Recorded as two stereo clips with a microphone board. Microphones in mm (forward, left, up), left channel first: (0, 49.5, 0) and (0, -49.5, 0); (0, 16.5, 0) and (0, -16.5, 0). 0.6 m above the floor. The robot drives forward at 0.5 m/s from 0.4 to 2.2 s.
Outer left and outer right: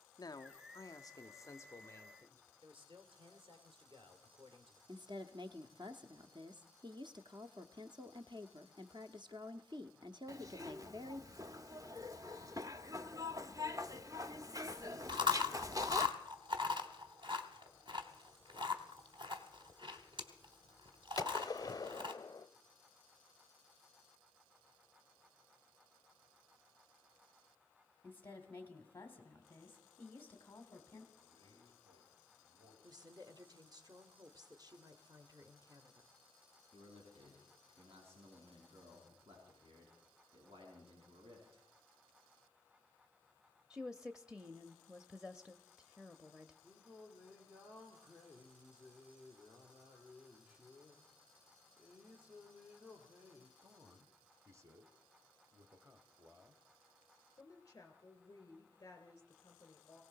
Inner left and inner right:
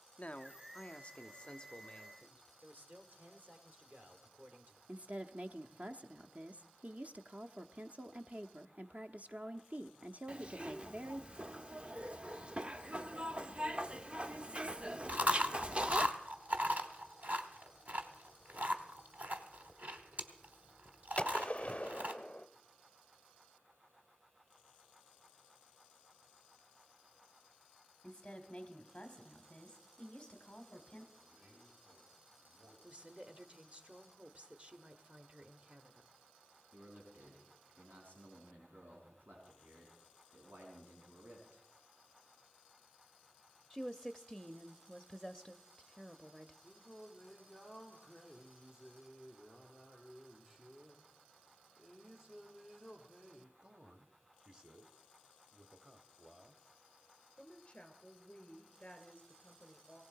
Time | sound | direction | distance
0.2 | a man speaking | 40° left (ahead or behind) | 0.7 m
2.6 | a man speaking | 60° right (ahead or behind) | 1.8 m
4.9 | a woman speaking | 50° right (ahead or behind) | 0.8 m
10.3 | a zipper | 35° right (ahead or behind) | 0.6 m
15.1 | chewing | 55° right (ahead or behind) | 1.1 m
21.2 | a gunshot | 40° left (ahead or behind) | 0.5 m
28.0 | a woman speaking | 20° left (ahead or behind) | 2 m
31.1 | a man speaking | 85° right | 10 m
32.8 | a woman speaking | 45° right (ahead or behind) | 1.2 m
36.7 | a man speaking | 75° right (ahead or behind) | 4.5 m
43.7 | a woman speaking | 10° right (ahead or behind) | 0.6 m
46.6 | singing | 15° right (ahead or behind) | 3 m
53.6 | a man speaking | 30° right (ahead or behind) | 1.2 m
57.4 | a woman speaking | 35° left (ahead or behind) | 2.5 m